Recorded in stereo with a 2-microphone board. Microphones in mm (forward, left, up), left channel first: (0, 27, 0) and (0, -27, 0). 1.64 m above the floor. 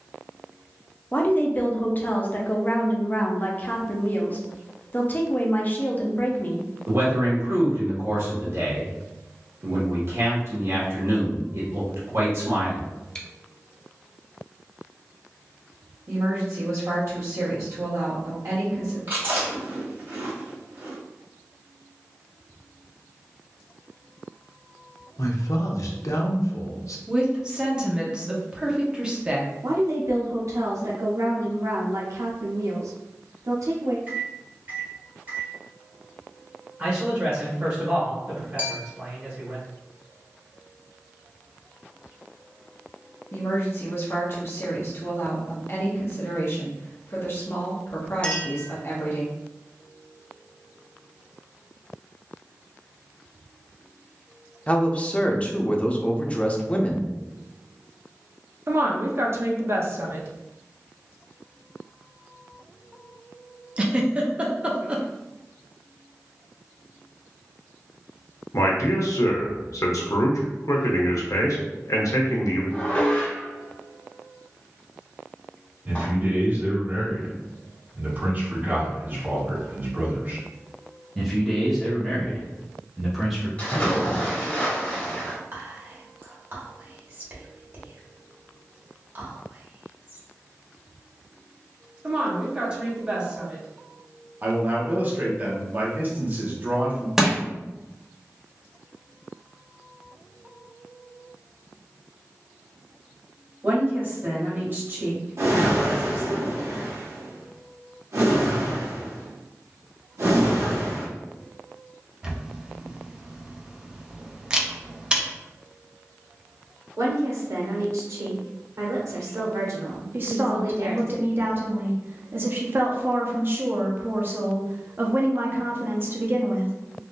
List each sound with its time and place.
1.1 s a woman speaking: 35° left (ahead or behind), 0.6 m
6.9 s a man speaking: 55° right (ahead or behind), 1.3 m
13.2 s chewing: 15° left (ahead or behind), 0.6 m
16.1 s a woman speaking: 70° right (ahead or behind), 1.3 m
19.1 s chewing: 40° right (ahead or behind), 1.9 m
25.2 s a man speaking: 75° left (ahead or behind), 0.7 m
27.1 s a woman speaking: 20° right (ahead or behind), 0.8 m
29.6 s a woman speaking: 70° right (ahead or behind), 0.6 m
34.1 s a microwave: 40° right (ahead or behind), 2.0 m
36.8 s a man speaking: 35° right (ahead or behind), 1.0 m
38.6 s a bell: 30° right (ahead or behind), 0.7 m
43.3 s a woman speaking: 50° left (ahead or behind), 0.7 m
48.2 s a clink: 20° left (ahead or behind), 0.6 m
54.7 s a man speaking: 25° left (ahead or behind), 0.5 m
58.7 s a woman speaking: 50° right (ahead or behind), 0.6 m
63.8 s a giggle: 20° right (ahead or behind), 0.5 m
68.5 s a man speaking: 85° left, 0.8 m
72.7 s dishes clattering: 25° left (ahead or behind), 1.0 m
75.8 s a man speaking: 35° right (ahead or behind), 1.9 m
81.2 s a man speaking: 5° right (ahead or behind), 0.8 m
83.6 s a splash: 25° left (ahead or behind), 1.6 m
85.5 s whispering: 40° right (ahead or behind), 1.6 m
92.0 s a woman speaking: 20° right (ahead or behind), 1.1 m
94.4 s a man speaking: 35° right (ahead or behind), 1.0 m
97.2 s crushing: 5° right (ahead or behind), 0.8 m
103.6 s a woman speaking: 40° right (ahead or behind), 1.9 m
105.4 s a whoosh: 60° right (ahead or behind), 1.1 m
112.2 s a camera shutter: 15° right (ahead or behind), 0.6 m
117.0 s a woman speaking: 70° right (ahead or behind), 1.1 m
120.1 s a woman speaking: 40° right (ahead or behind), 0.7 m